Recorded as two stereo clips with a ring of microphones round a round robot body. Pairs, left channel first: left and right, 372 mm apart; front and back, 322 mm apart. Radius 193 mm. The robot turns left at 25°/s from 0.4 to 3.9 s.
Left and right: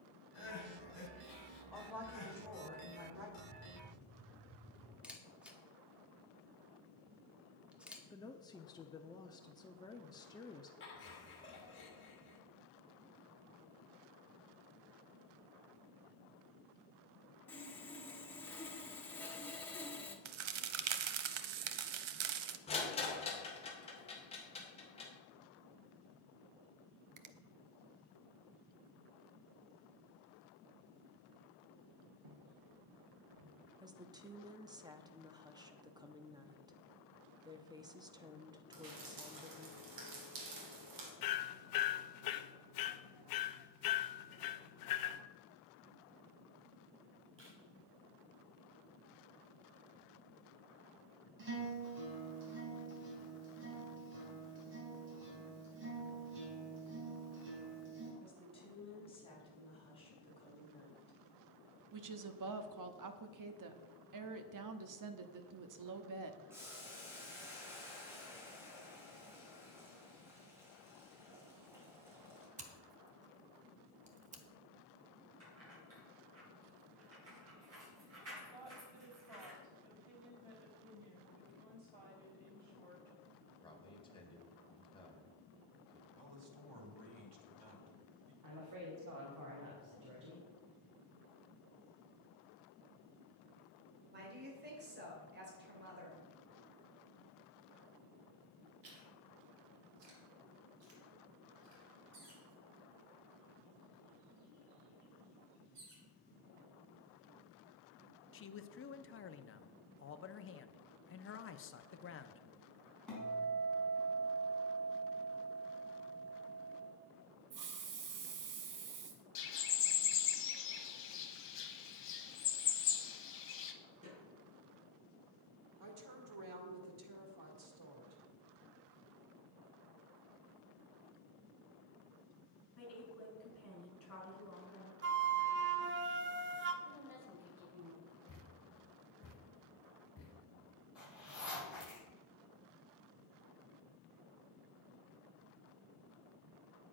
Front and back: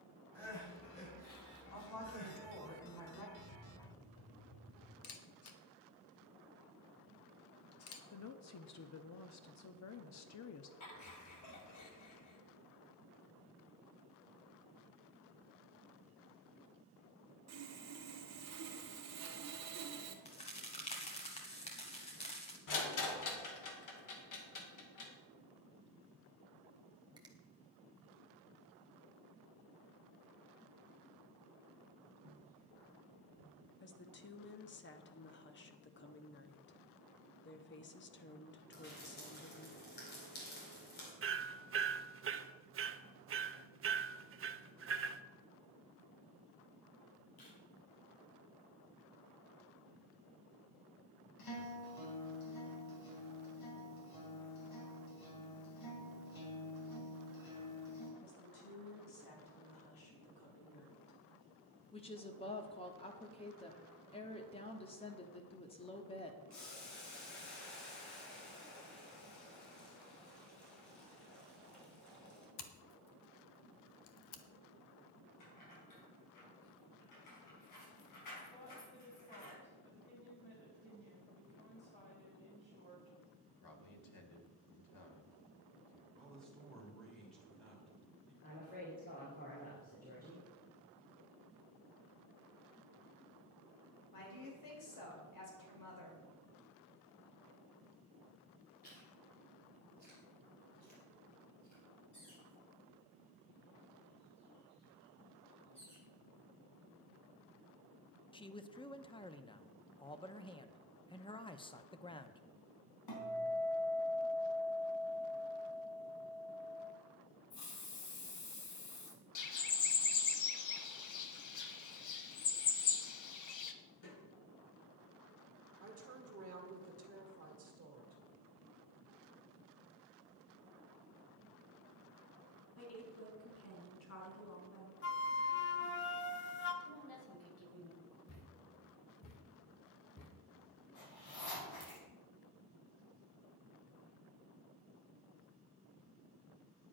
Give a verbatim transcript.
I've locked the door in my right. The note seems to have been lost and so very mysterious. As the two men sat in the hush of the coming night, their faces turned toward the somber moon. Which is above, called Aquaceta, ere it down descended to its low bed. Probably intended. Um, While the storm raged without. I'm afraid it's gone far enough, said Georgie. Why do you think so? Asked her mother. She withdrew entirely now, all but her hand, and her eyes sought the ground. With a terrified start. My eight-legged companion trotted along them. Oh, nothing could give you more.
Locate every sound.
0.3 s crying: 85° left, 5.5 m; by 2.4 s 35° left, 5.5 m
1.7 s a woman speaking: straight ahead, 3 m; by 3.3 s 35° right, 3 m
3.4 s tapping: 5° right, 3.5 m; by 4.9 s 20° right, 3.5 m
5.0 s a camera shutter: 5° right, 1.3 m
8.1 s a woman speaking: 15° left, 0.8 m
10.8 s laughter: 30° left, 3.5 m
17.5 s sawing: 175° left, 1.7 m
20.2 s a crack: 75° right, 0.7 m
22.7 s a rattle: 15° left, 2.5 m
27.2 s a finger snap: 105° right, 0.8 m
32.2 s footsteps: 55° right, 4.5 m; by 33.5 s 60° right, 5 m
33.8 s a woman speaking: 20° right, 1.0 m
38.7 s dripping: 60° right, 2.5 m
41.2 s hammering: 125° left, 0.7 m
47.4 s a camera shutter: 30° right, 3 m
51.4 s a guitar: 30° right, 3.5 m
58.2 s a woman speaking: 15° left, 4.5 m
61.9 s a woman speaking: 70° right, 1.1 m
66.5 s boiling: 5° right, 3 m
72.6 s scissors: 20° right, 1.1 m
75.4 s keys jangling: 35° right, 5 m
78.5 s a woman speaking: 70° right, 4.5 m
83.5 s a man speaking: 15° left, 2.5 m
86.1 s a man speaking: 90° right, 2.5 m
88.4 s a woman speaking: 60° right, 2 m
94.1 s a woman speaking: 30° right, 2.5 m
98.8 s chewing: 70° right, 3.5 m
102.1 s a bird: 75° right, 4 m
108.3 s a man speaking: 65° left, 0.8 m
113.1 s a guitar: straight ahead, 4.5 m
117.5 s a hiss: 50° right, 1.4 m
119.3 s a bird: 30° left, 1.2 m
124.0 s a snare drum: 20° right, 6 m
125.8 s a woman speaking: 110° right, 2 m
132.8 s a woman speaking: 40° left, 5.5 m
135.0 s a flute: 40° right, 0.9 m
136.8 s a woman speaking: 5° right, 3 m
138.3 s a thud: 40° left, 3 m
140.9 s a zipper: 5° right, 6 m